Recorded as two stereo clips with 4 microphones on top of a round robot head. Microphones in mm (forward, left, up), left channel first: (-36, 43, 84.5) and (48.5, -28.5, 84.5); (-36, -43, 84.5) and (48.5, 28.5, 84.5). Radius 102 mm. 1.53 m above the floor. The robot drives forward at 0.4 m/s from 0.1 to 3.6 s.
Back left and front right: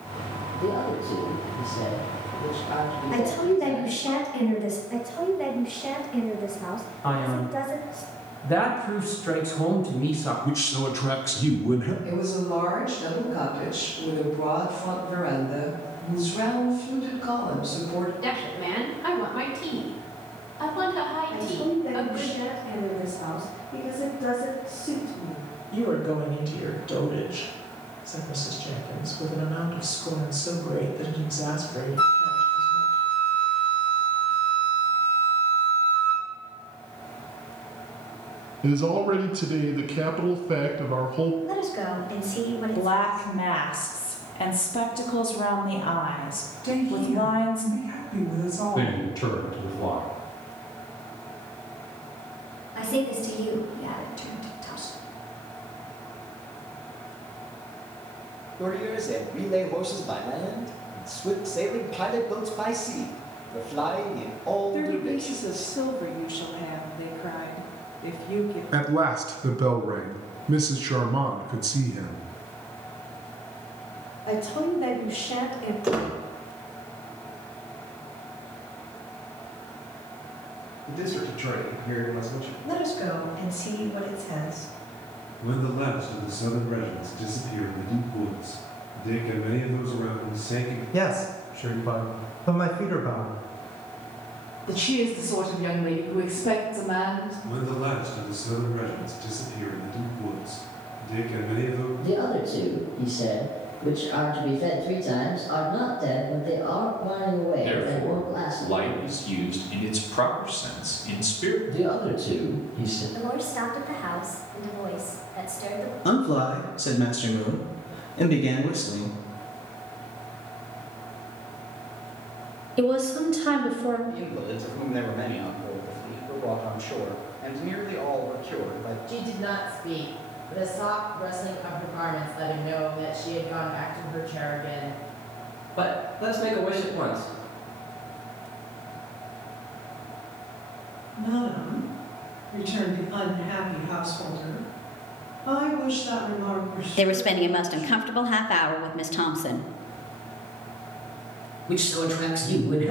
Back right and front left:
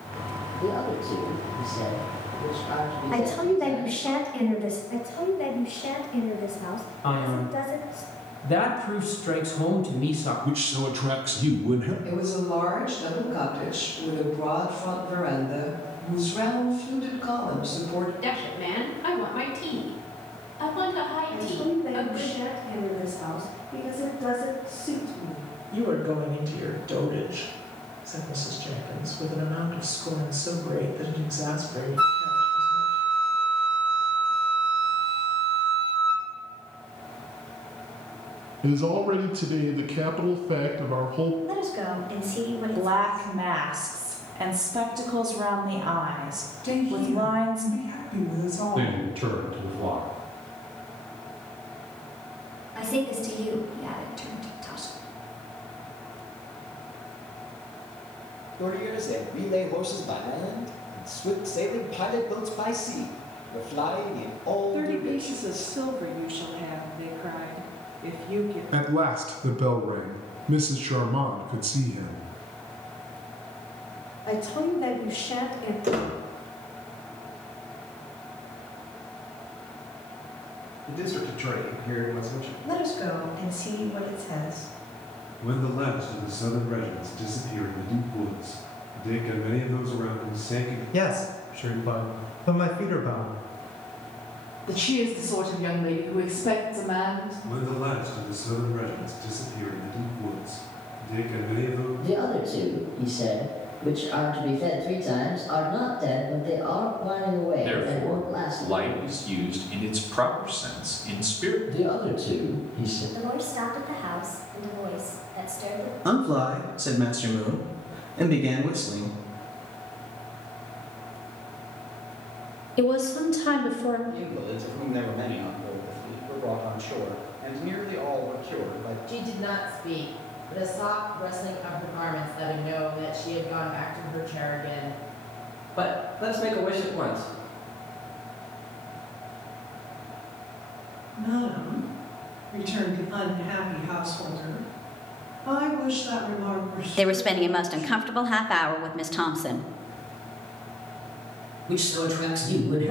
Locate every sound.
0.6 s a man speaking: 150° left, 0.6 m; by 4.1 s 170° left, 1.7 m
3.1 s a woman speaking: 135° left, 1.7 m; by 4.8 s 140° left, 1.8 m
4.9 s a woman speaking: 135° right, 2 m
7.0 s a man speaking: 150° right, 1.6 m
10.4 s a man speaking: 75° left, 1.3 m
12.0 s a woman speaking: 145° left, 2.5 m
18.2 s a woman speaking: 165° right, 2 m
21.3 s a woman speaking: 145° left, 3.5 m
25.7 s a woman speaking: 95° left, 3.5 m
32.0 s a flute: 120° left, 3.5 m
38.6 s a man speaking: 5° left, 0.8 m
41.4 s a woman speaking: 80° left, 2.0 m
42.8 s a woman speaking: 95° left, 0.7 m
46.6 s a woman speaking: 170° right, 3 m
48.8 s a man speaking: 80° left, 1.5 m
52.8 s a woman speaking: 125° left, 3 m
58.6 s a man speaking: 135° right, 2.5 m
64.7 s a woman speaking: 85° left, 1.0 m
68.7 s a man speaking: 15° left, 1.1 m
74.3 s a woman speaking: 175° left, 1.6 m
75.8 s a squeak: 40° left, 0.8 m
80.9 s a man speaking: 150° left, 2.5 m
82.6 s a woman speaking: 165° left, 2.5 m
85.4 s a man speaking: 160° left, 1.0 m
90.9 s a man speaking: 155° right, 0.9 m
94.7 s a woman speaking: straight behind, 1.0 m
97.5 s a man speaking: 155° left, 3.5 m
102.0 s a man speaking: 130° left, 2.5 m
107.6 s a man speaking: 115° left, 1.6 m
111.7 s a man speaking: 165° right, 3.5 m
113.1 s a woman speaking: 70° left, 2.5 m
116.0 s a man speaking: 110° left, 0.8 m
122.8 s a woman speaking: 120° right, 0.6 m
124.1 s a man speaking: 75° left, 2.5 m
129.1 s a woman speaking: 170° right, 1.8 m
135.8 s a man speaking: 155° left, 1.9 m
141.2 s a woman speaking: 120° left, 3.5 m
147.0 s a woman speaking: 130° left, 0.6 m
151.7 s a man speaking: 65° left, 3 m